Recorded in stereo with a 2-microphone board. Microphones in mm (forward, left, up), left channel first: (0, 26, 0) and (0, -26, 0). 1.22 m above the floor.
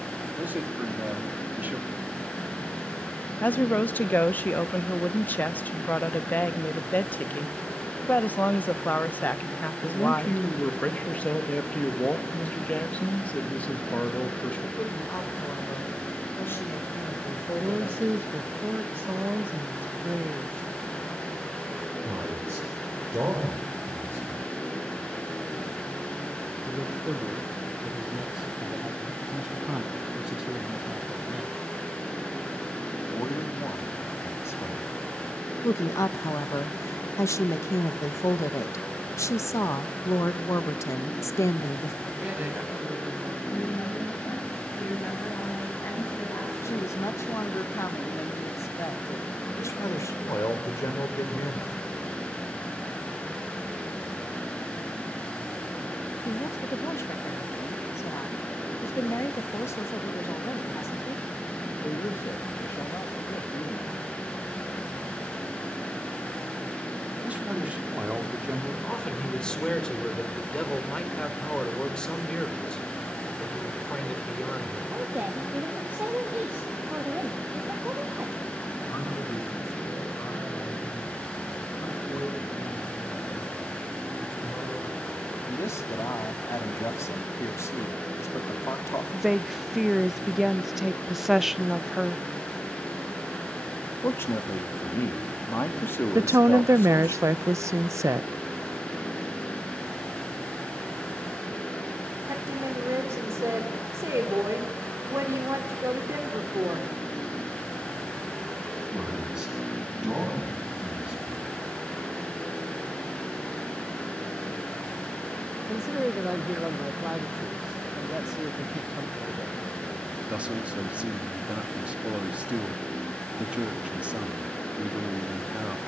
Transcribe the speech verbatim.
As we rose to go, she opened her wooden chest and brought out a bag made of bed ticking, about as long as a flour sack and half as wide. "Won't you refresh yourself after your walk, Mister Jackson?" said Missus Barlow personally. "I'll pour it. What's she have? Horses, report, songs, and prayers." "Why, it's dawn." He looked forward with his lips on the back of Mister Connor, who succeeded in the task of neck. Order one, explained. Looking up, however, as she mechanically folded it, she saw Lord Warburton standing before her. She was much longer coming than we expected. Just rather spoiled the general good humor. "He looks like a bushwhacker," said I. "He's been married to four social leaders already, hasn't he?" "For your sake, I shall not forget you now." Just rather spoiled the general. Often he would swear to her that the devil might have power to work some miracles, but he would find it beyond him. "Okay, you know, say your piece. Or the women. Go ahead." This that I, Adam Jeffson, here see is but the far talk. Vague fears began to take possession of her. Fortunately for me, my pursuers. The tone of their marriage life was soon set. Pecked him in the ribs and said, "Say, boy, what do you want to go to Denver for?" "Well, it's dawn." "Considering that I'm here on my privateers, and let's see if we keep company today." Thus also seeing that explorer's steward, the church and sun, with all their powerful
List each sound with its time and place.
0.4 s a man speaking: 35° right (ahead or behind), 3 m
3.4 s a woman speaking: 35° left (ahead or behind), 0.9 m
9.8 s a man speaking: 30° left (ahead or behind), 2 m
14.8 s a woman speaking: 45° left (ahead or behind), 5.5 m
17.3 s a woman speaking: 45° right (ahead or behind), 1.1 m
22.1 s a man speaking: 45° right (ahead or behind), 5 m
26.7 s a man speaking: 20° right (ahead or behind), 1.2 m
33.1 s a man speaking: 55° left (ahead or behind), 2 m
35.6 s a woman speaking: 70° left (ahead or behind), 1.0 m
42.0 s a woman speaking: 35° right (ahead or behind), 6.5 m
43.5 s a woman speaking: 60° left (ahead or behind), 9.5 m
46.6 s a woman speaking: 60° left (ahead or behind), 1.3 m
49.5 s a man speaking: 70° left (ahead or behind), 3.5 m
56.2 s a woman speaking: 60° left (ahead or behind), 1.6 m
61.8 s a man speaking: 65° left (ahead or behind), 1.7 m
67.2 s a man speaking: 25° right (ahead or behind), 3.5 m
68.8 s a man speaking: 15° left (ahead or behind), 3.5 m
74.9 s a woman speaking: 30° right (ahead or behind), 2.5 m
78.9 s a man speaking: 65° left (ahead or behind), 10 m
85.5 s a man speaking: 65° left (ahead or behind), 2.5 m
89.1 s a woman speaking: 5° right (ahead or behind), 0.7 m
94.0 s a man speaking: 45° left (ahead or behind), 1.8 m
96.2 s a woman speaking: 65° right (ahead or behind), 0.6 m
102.3 s a woman speaking: 60° right (ahead or behind), 3 m
108.9 s a man speaking: 20° right (ahead or behind), 9 m
115.7 s a man speaking: 10° right (ahead or behind), 0.6 m
120.3 s a man speaking: 25° right (ahead or behind), 1.7 m